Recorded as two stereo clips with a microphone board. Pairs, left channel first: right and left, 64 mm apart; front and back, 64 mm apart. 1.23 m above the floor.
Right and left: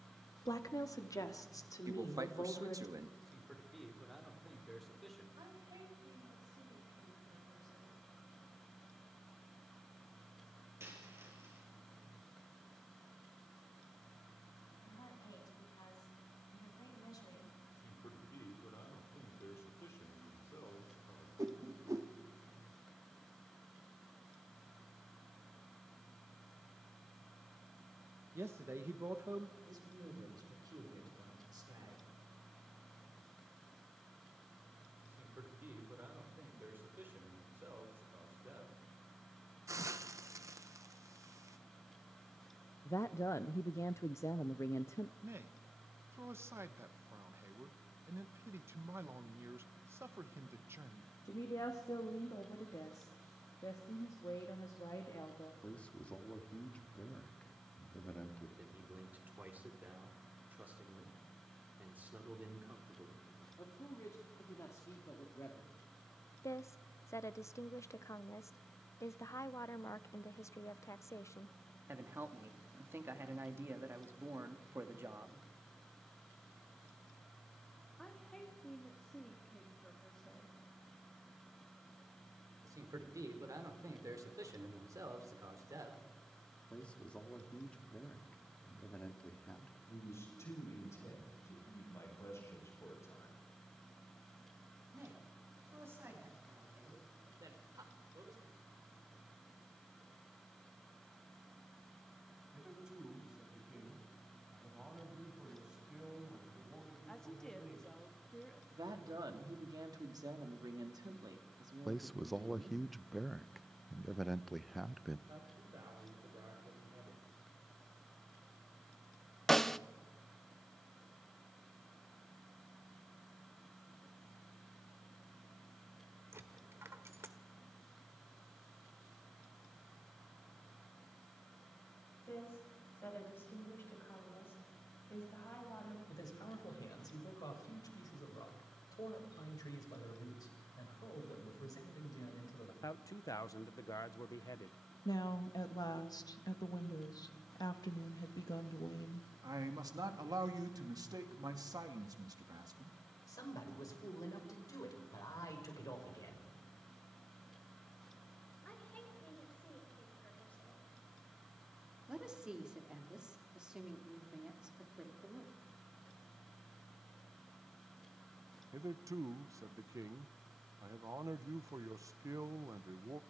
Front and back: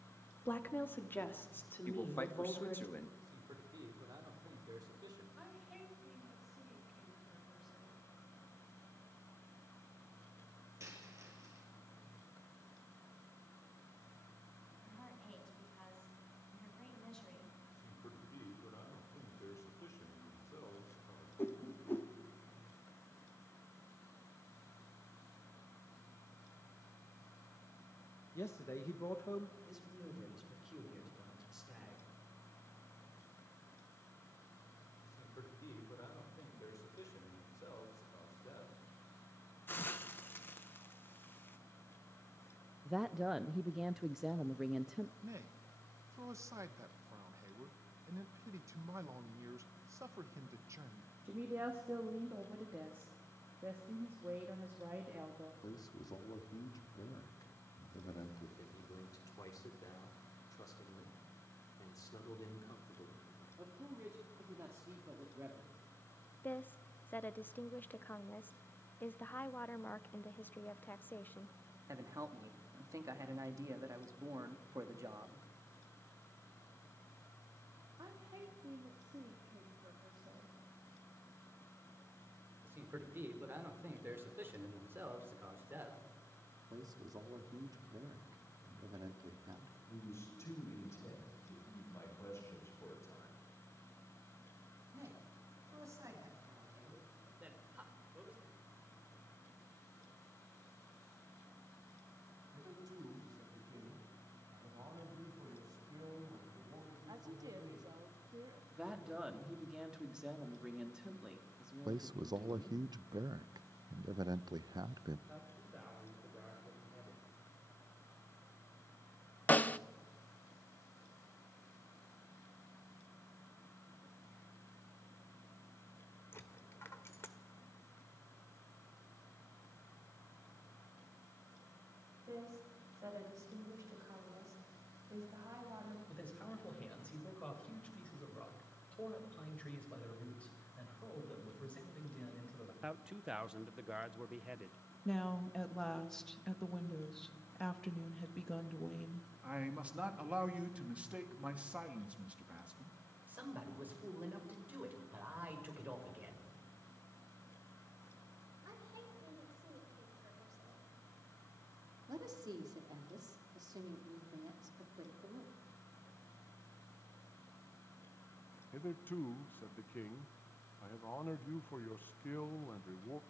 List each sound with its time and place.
0.5 s a woman speaking: 60° right, 1.8 m
1.9 s a man speaking: 60° left, 1.6 m
3.2 s a man speaking: 175° right, 4.5 m
5.4 s a woman speaking: 90° left, 9 m
10.8 s a dropped coin: 140° left, 8 m
14.8 s a woman speaking: 80° right, 9 m
17.7 s a man speaking: 45° right, 3.5 m
21.4 s a whoosh: 55° left, 1.4 m
28.4 s a man speaking: 45° left, 1.4 m
29.7 s a man speaking: 100° left, 5 m
35.0 s a man speaking: 35° left, 5 m
39.7 s a hiss: 55° left, 0.9 m
42.9 s a woman speaking: 100° right, 0.5 m
45.2 s a man speaking: 140° left, 1.3 m
51.2 s a woman speaking: 125° right, 2 m
55.6 s a man speaking: 20° right, 2.5 m
58.6 s a man speaking: 25° left, 4 m
63.6 s a man speaking: 135° right, 2.5 m
66.4 s a woman speaking: 55° right, 0.7 m
71.9 s a woman speaking: 145° left, 2 m
78.0 s a woman speaking: 170° right, 2.5 m
82.6 s a man speaking: 125° left, 3.5 m
86.7 s a man speaking: 160° right, 2.5 m
89.9 s a man speaking: 45° right, 10 m
94.9 s a man speaking: 140° left, 7.5 m
97.4 s a man speaking: 115° left, 4.5 m
102.5 s a man speaking: 170° left, 7.5 m
107.1 s a woman speaking: 170° right, 2 m
108.7 s a woman speaking: 100° left, 2.5 m
111.8 s a man speaking: straight behind, 0.5 m
115.3 s a man speaking: 100° left, 4.5 m
119.5 s a snare drum: 10° right, 0.7 m
126.3 s a dropped coin: 45° left, 1.5 m
132.3 s a woman speaking: 145° right, 6.5 m
136.1 s a man speaking: 70° right, 6 m
142.8 s a man speaking: 105° right, 0.9 m
145.1 s a woman speaking: 85° right, 2 m
149.4 s a man speaking: 110° left, 2.5 m
153.3 s a man speaking: 120° right, 5 m
158.7 s a woman speaking: 160° right, 5.5 m
162.1 s a woman speaking: 170° left, 2.5 m
168.7 s a man speaking: 60° left, 0.9 m